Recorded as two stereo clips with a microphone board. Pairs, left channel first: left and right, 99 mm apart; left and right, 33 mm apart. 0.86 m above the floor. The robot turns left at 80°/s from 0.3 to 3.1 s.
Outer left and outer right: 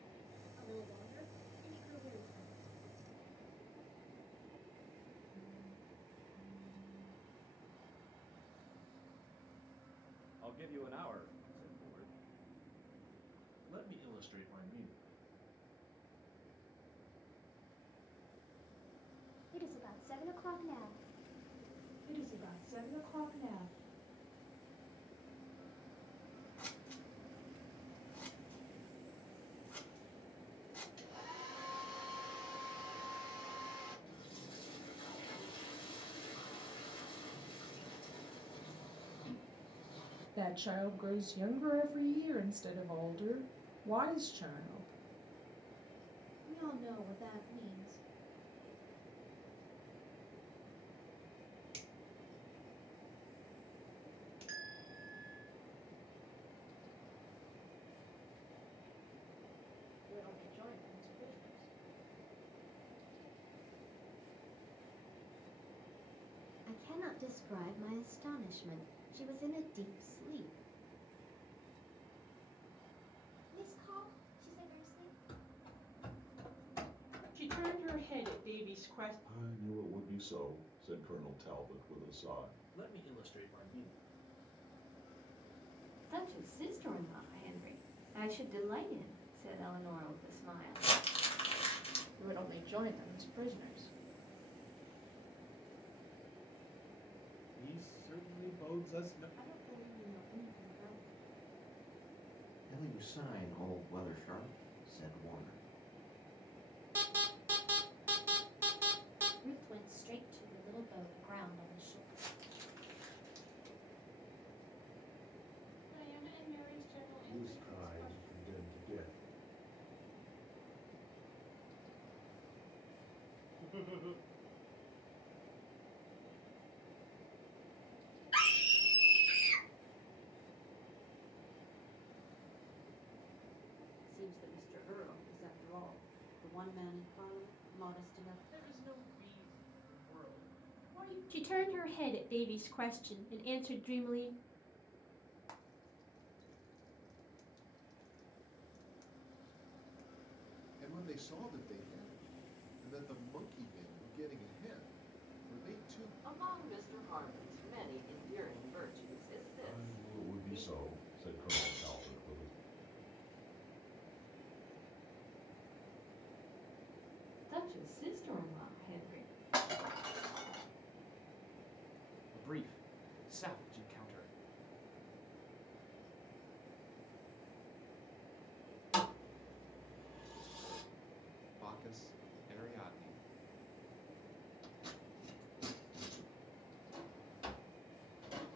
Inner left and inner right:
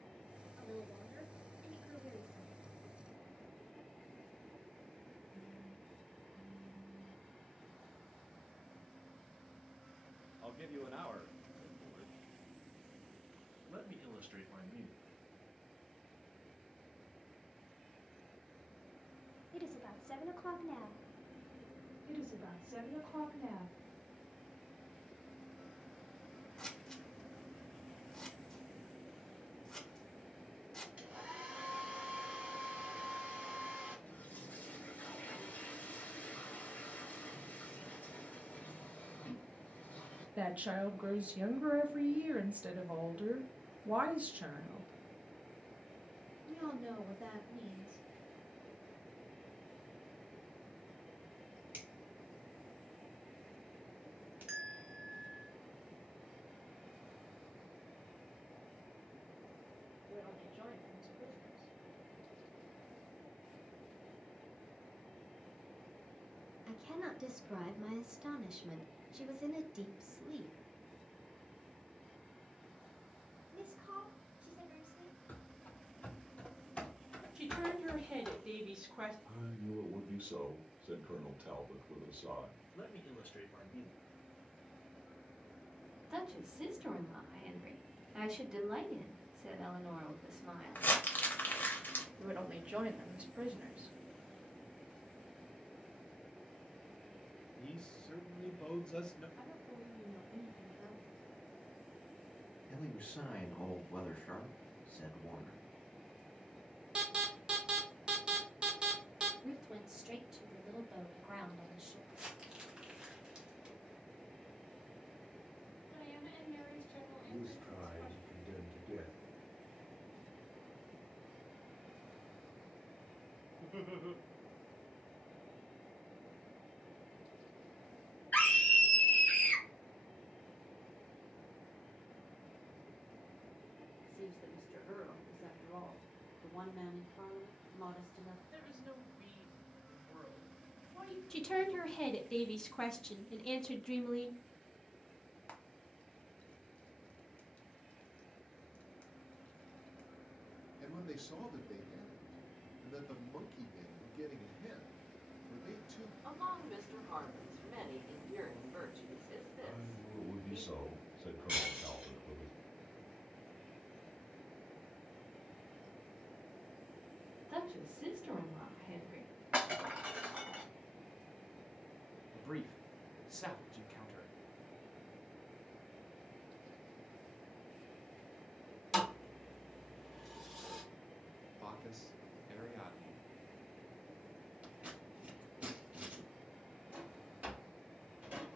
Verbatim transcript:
A little longer? Any girl really said. I'll give you an hour, said Bullard. Let me illustrate my meaning. It is about seven o'clock now. It is about seven o'clock now. That child grows younger every year instead of older. Wise child. We all know what that means. We don't get joined into Christmas. I cannot describe my astonishment. She was in a deep sleep. Miss Cobb, she said earnestly. She turned her head at Davy's question. I knew it would be so, said Colonel Talbot with a sigh. Let me illustrate my meaning. Such a sister-in-law, Henry, I should delight in, said Eleanor with a smile. You would only join them as prisoners. He certainly bodes us no... I don't believe you know anything about it. Ellie was sighing old weather sharp, said Warner. Ruth went straight to the little boat aground on the shore. Diana and Mary's journal entry. He was tried and condemned to death. It seems that Mister Earl is, after all, the one man in Parliament modest enough. There is no reason in the world. Why you... She turned her head at Davy's question and answered dreamily. And when they saw that they hadn't, and that the monkey men were getting ahead, for they too... Among Mister Harmon's many endearing virtues is this. I knew it would be so, said Colonel Talbot with a... Such a sister-in-law, Henry. A brief, savage encounter. Bacchus, Ariadne.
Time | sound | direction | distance
0.6 | a woman speaking | 25° right | 1.1 m
5.3 | a phone buzzing | 25° left (ahead or behind) | 0.6 m
10.4 | a man speaking | 20° right (ahead or behind) | 0.5 m
13.7 | a man speaking | 50° right (ahead or behind) | 0.9 m
19.5 | a woman speaking | 20° left (ahead or behind) | 0.6 m
22.1 | a woman speaking | 45° right (ahead or behind) | 2.5 m
26.6 | scissors | 15° left (ahead or behind) | 0.6 m
31.0 | a hair dryer | 50° right (ahead or behind) | 2 m
34.1 | a toilet flushing | 60° left (ahead or behind) | 0.8 m
40.4 | a woman speaking | 45° right (ahead or behind) | 0.7 m
46.5 | a woman speaking | 40° right (ahead or behind) | 1.2 m
51.7 | a finger snap | 70° right (ahead or behind) | 1.2 m
54.5 | a bell | 25° right (ahead or behind) | 1.5 m
60.1 | a woman speaking | 25° right (ahead or behind) | 1.8 m
66.7 | a woman speaking | 20° right (ahead or behind) | 0.7 m
73.5 | a woman speaking | 40° right (ahead or behind) | 1.0 m
75.3 | running footsteps | 55° left (ahead or behind) | 1.6 m
77.3 | a woman speaking | 25° right (ahead or behind) | 0.9 m
79.2 | a man speaking | 55° right (ahead or behind) | 1.5 m
82.7 | a man speaking | 70° left (ahead or behind) | 1.5 m
86.1 | a woman speaking | 20° right (ahead or behind) | 1.3 m
90.8 | crumpling | 75° left (ahead or behind) | 0.8 m
92.2 | a woman speaking | 40° right (ahead or behind) | 0.9 m
97.6 | a man speaking | 25° left (ahead or behind) | 0.6 m
99.4 | a woman speaking | 15° right (ahead or behind) | 0.8 m
102.7 | a man speaking | 50° left (ahead or behind) | 1.5 m
107.0 | an alarm | 20° right (ahead or behind) | 1.2 m
109.4 | a woman speaking | 15° right (ahead or behind) | 1.0 m
112.1 | crumpling | 30° right (ahead or behind) | 1.3 m
115.9 | a woman speaking | 55° left (ahead or behind) | 1.7 m
117.3 | a man speaking | 25° right (ahead or behind) | 0.8 m
123.6 | laughter | 65° right (ahead or behind) | 1.5 m
128.3 | a scream | 60° left (ahead or behind) | 1.3 m
134.0 | a woman speaking | 30° left (ahead or behind) | 1.3 m
138.5 | a woman speaking | 40° right (ahead or behind) | 1.9 m
141.3 | a woman speaking | 20° left (ahead or behind) | 0.6 m
145.5 | frying | 40° left (ahead or behind) | 0.8 m
150.8 | a man speaking | 5° left (ahead or behind) | 0.8 m
156.2 | a woman speaking | 35° right (ahead or behind) | 2.5 m
159.6 | a man speaking | 15° left (ahead or behind) | 1.7 m
161.5 | breaking glass | 45° right (ahead or behind) | 1.8 m
167.5 | a woman speaking | 35° right (ahead or behind) | 1.8 m
169.5 | breaking glass | 50° right (ahead or behind) | 1.7 m
172.3 | a man speaking | 10° left (ahead or behind) | 0.9 m
178.9 | a thud | 5° left (ahead or behind) | 1.2 m
181.6 | a man speaking | centre (ahead or behind) | 0.7 m
184.6 | scissors | 50° right (ahead or behind) | 2 m
186.9 | a drawer | 60° right (ahead or behind) | 2.0 m